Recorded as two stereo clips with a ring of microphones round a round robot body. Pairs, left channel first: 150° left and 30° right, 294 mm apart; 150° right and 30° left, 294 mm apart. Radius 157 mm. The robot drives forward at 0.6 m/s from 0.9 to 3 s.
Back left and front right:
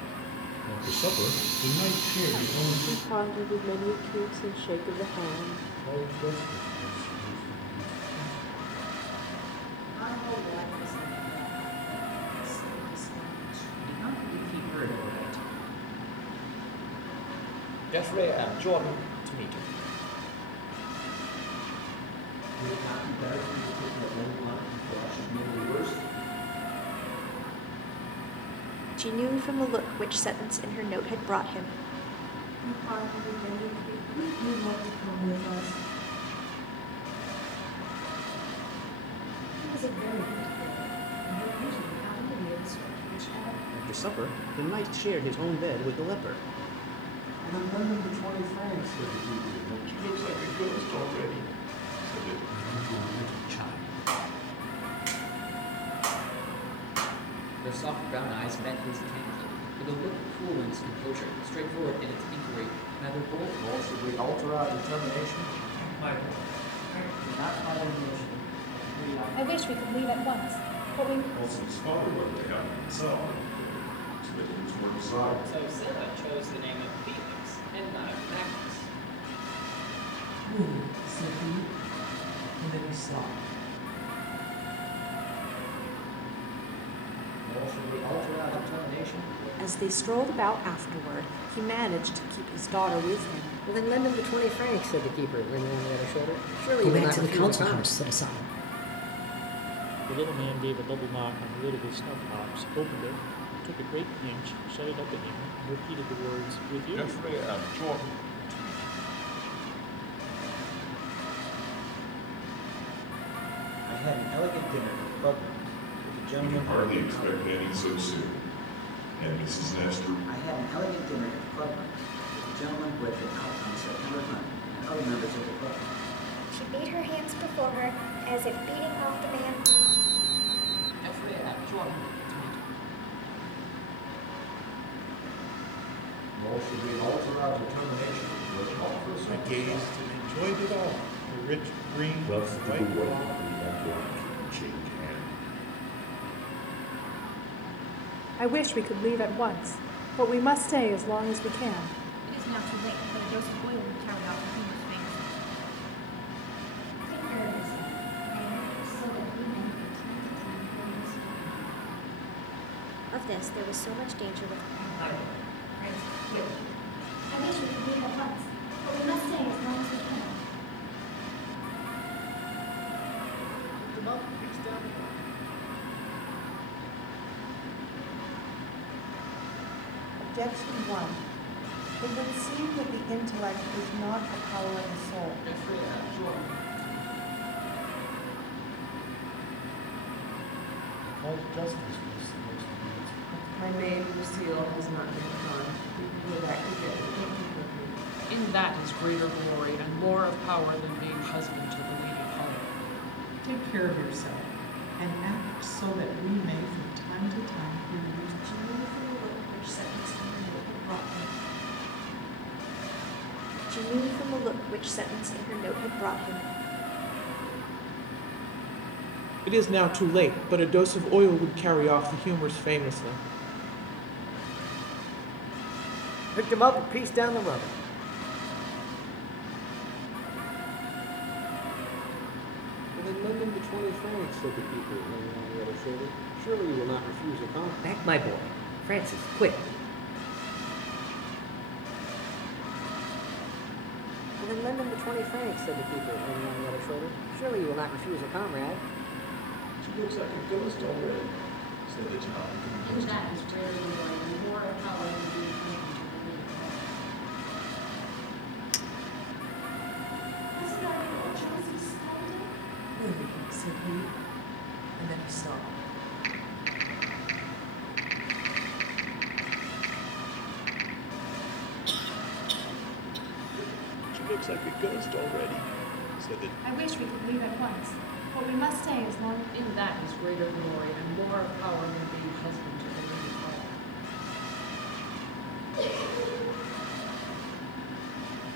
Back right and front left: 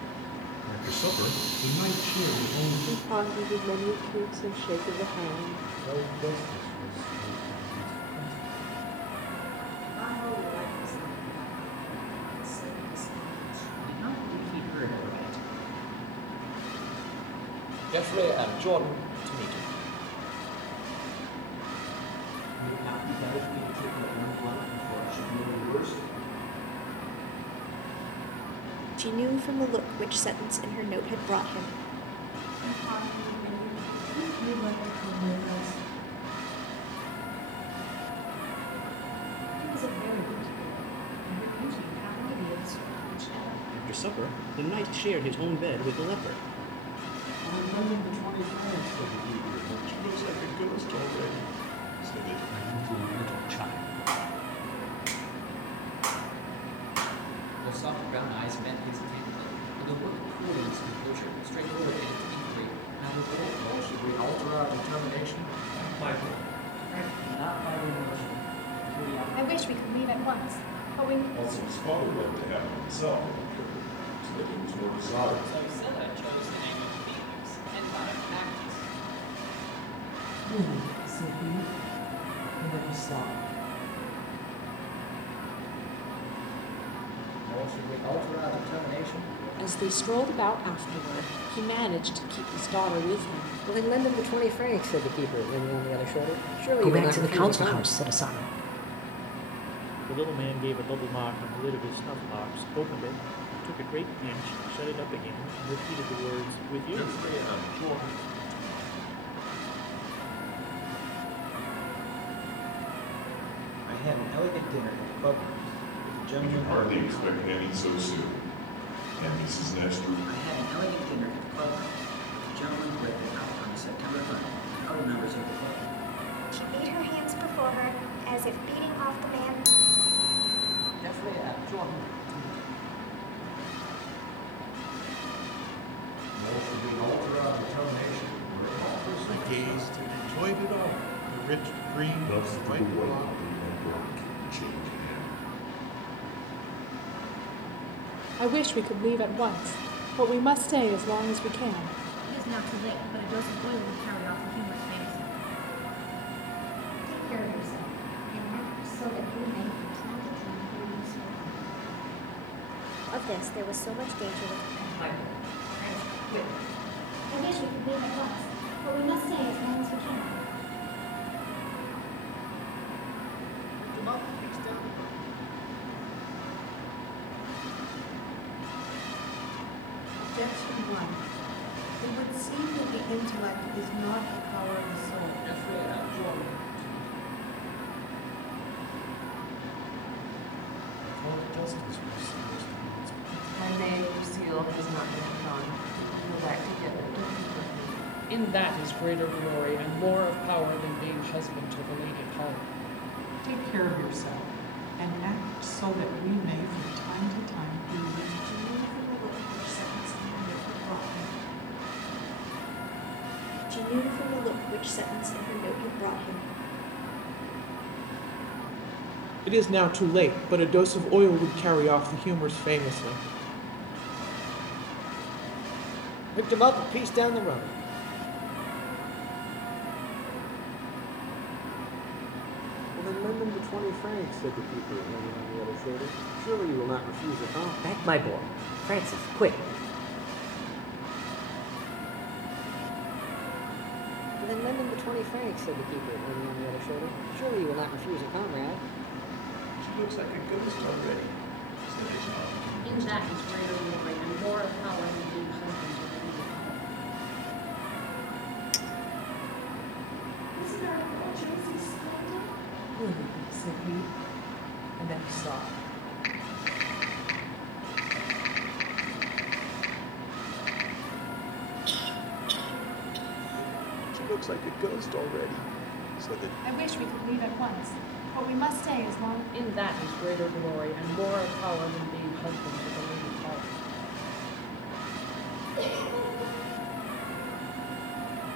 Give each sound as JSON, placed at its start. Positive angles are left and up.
{"t": 0.7, "sound": "a man speaking", "azimuth_deg": -150, "distance_m": 1.5}
{"t": 2.9, "sound": "a woman speaking", "azimuth_deg": 80, "distance_m": 1.0}
{"t": 5.7, "sound": "a man speaking", "azimuth_deg": 100, "distance_m": 2.0}
{"t": 9.9, "sound": "a woman speaking", "azimuth_deg": 110, "distance_m": 5.5}
{"t": 13.8, "sound": "a man speaking", "azimuth_deg": 0, "distance_m": 5.0}
{"t": 17.9, "sound": "a man speaking", "azimuth_deg": 95, "distance_m": 2.0}
{"t": 22.6, "sound": "a man speaking", "azimuth_deg": -170, "distance_m": 3.5}
{"t": 29.0, "sound": "a woman speaking", "azimuth_deg": 55, "distance_m": 1.0}
{"t": 32.6, "sound": "a woman speaking", "azimuth_deg": 55, "distance_m": 4.5}
{"t": 34.1, "sound": "a woman speaking", "azimuth_deg": 80, "distance_m": 3.5}
{"t": 39.6, "sound": "a woman speaking", "azimuth_deg": 90, "distance_m": 7.5}
{"t": 43.7, "sound": "a man speaking", "azimuth_deg": 35, "distance_m": 1.0}
{"t": 47.4, "sound": "a man speaking", "azimuth_deg": -130, "distance_m": 3.5}
{"t": 49.9, "sound": "a man speaking", "azimuth_deg": -115, "distance_m": 4.0}
{"t": 52.5, "sound": "a man speaking", "azimuth_deg": 115, "distance_m": 3.0}
{"t": 54.1, "sound": "a clap", "azimuth_deg": 10, "distance_m": 3.5}
{"t": 57.6, "sound": "a man speaking", "azimuth_deg": 60, "distance_m": 5.5}
{"t": 63.6, "sound": "a man speaking", "azimuth_deg": -110, "distance_m": 2.5}
{"t": 65.7, "sound": "a man speaking", "azimuth_deg": 120, "distance_m": 9.0}
{"t": 67.2, "sound": "a man speaking", "azimuth_deg": 135, "distance_m": 2.5}
{"t": 69.3, "sound": "a woman speaking", "azimuth_deg": -140, "distance_m": 2.0}
{"t": 71.3, "sound": "a man speaking", "azimuth_deg": 145, "distance_m": 7.0}
{"t": 75.5, "sound": "a man speaking", "azimuth_deg": 30, "distance_m": 8.0}
{"t": 80.5, "sound": "a woman speaking", "azimuth_deg": -80, "distance_m": 2.5}
{"t": 87.5, "sound": "a man speaking", "azimuth_deg": -95, "distance_m": 5.0}
{"t": 89.6, "sound": "a woman speaking", "azimuth_deg": -100, "distance_m": 1.2}
{"t": 93.7, "sound": "a man speaking", "azimuth_deg": 170, "distance_m": 1.0}
{"t": 96.8, "sound": "a man speaking", "azimuth_deg": 115, "distance_m": 1.3}
{"t": 100.1, "sound": "a man speaking", "azimuth_deg": -75, "distance_m": 1.0}
{"t": 107.0, "sound": "a man speaking", "azimuth_deg": -120, "distance_m": 1.7}
{"t": 113.9, "sound": "a man speaking", "azimuth_deg": 5, "distance_m": 1.4}
{"t": 116.4, "sound": "a man speaking", "azimuth_deg": 180, "distance_m": 7.5}
{"t": 120.3, "sound": "a man speaking", "azimuth_deg": 70, "distance_m": 4.0}
{"t": 126.5, "sound": "a woman speaking", "azimuth_deg": 25, "distance_m": 1.8}
{"t": 129.7, "sound": "a chime", "azimuth_deg": -90, "distance_m": 0.8}
{"t": 131.0, "sound": "a man speaking", "azimuth_deg": -50, "distance_m": 4.0}
{"t": 136.3, "sound": "a man speaking", "azimuth_deg": 10, "distance_m": 4.0}
{"t": 139.2, "sound": "a man speaking", "azimuth_deg": 25, "distance_m": 2.0}
{"t": 142.3, "sound": "a man speaking", "azimuth_deg": -115, "distance_m": 6.0}
{"t": 148.4, "sound": "a woman speaking", "azimuth_deg": 80, "distance_m": 0.9}
{"t": 152.3, "sound": "a woman speaking", "azimuth_deg": -20, "distance_m": 4.0}
{"t": 157.1, "sound": "a woman speaking", "azimuth_deg": 120, "distance_m": 9.5}
{"t": 163.1, "sound": "a woman speaking", "azimuth_deg": -50, "distance_m": 1.0}
{"t": 164.7, "sound": "a man speaking", "azimuth_deg": -175, "distance_m": 9.5}
{"t": 167.3, "sound": "a woman speaking", "azimuth_deg": 100, "distance_m": 6.5}
{"t": 173.8, "sound": "a man speaking", "azimuth_deg": -165, "distance_m": 2.0}
{"t": 180.2, "sound": "a woman speaking", "azimuth_deg": -110, "distance_m": 2.5}
{"t": 185.4, "sound": "a man speaking", "azimuth_deg": 160, "distance_m": 6.5}
{"t": 191.1, "sound": "a man speaking", "azimuth_deg": -125, "distance_m": 2.5}
{"t": 193.6, "sound": "a woman speaking", "azimuth_deg": 25, "distance_m": 3.5}
{"t": 198.3, "sound": "a woman speaking", "azimuth_deg": 150, "distance_m": 1.6}
{"t": 203.4, "sound": "a woman speaking", "azimuth_deg": 20, "distance_m": 3.5}
{"t": 208.4, "sound": "a woman speaking", "azimuth_deg": 0, "distance_m": 3.5}
{"t": 213.7, "sound": "a woman speaking", "azimuth_deg": -115, "distance_m": 1.4}
{"t": 219.5, "sound": "a woman speaking", "azimuth_deg": -5, "distance_m": 0.9}
{"t": 226.4, "sound": "a man speaking", "azimuth_deg": -140, "distance_m": 1.0}
{"t": 232.9, "sound": "a man speaking", "azimuth_deg": -35, "distance_m": 1.3}
{"t": 237.8, "sound": "a man speaking", "azimuth_deg": -40, "distance_m": 1.0}
{"t": 244.4, "sound": "a man speaking", "azimuth_deg": 40, "distance_m": 0.9}
{"t": 249.8, "sound": "a man speaking", "azimuth_deg": 45, "distance_m": 5.0}
{"t": 252.8, "sound": "a woman speaking", "azimuth_deg": 120, "distance_m": 6.0}
{"t": 258.7, "sound": "a clink", "azimuth_deg": 150, "distance_m": 0.7}
{"t": 260.6, "sound": "a woman speaking", "azimuth_deg": 150, "distance_m": 2.5}
{"t": 262.9, "sound": "a woman speaking", "azimuth_deg": -65, "distance_m": 2.0}
{"t": 266.2, "sound": "typing on a keyboard", "azimuth_deg": -95, "distance_m": 5.5}
{"t": 271.9, "sound": "a cough", "azimuth_deg": 25, "distance_m": 8.5}
{"t": 274.1, "sound": "a man speaking", "azimuth_deg": 150, "distance_m": 0.8}
{"t": 276.6, "sound": "a woman speaking", "azimuth_deg": 10, "distance_m": 2.5}
{"t": 279.5, "sound": "a woman speaking", "azimuth_deg": -55, "distance_m": 1.6}
{"t": 285.8, "sound": "a giggle", "azimuth_deg": 95, "distance_m": 9.0}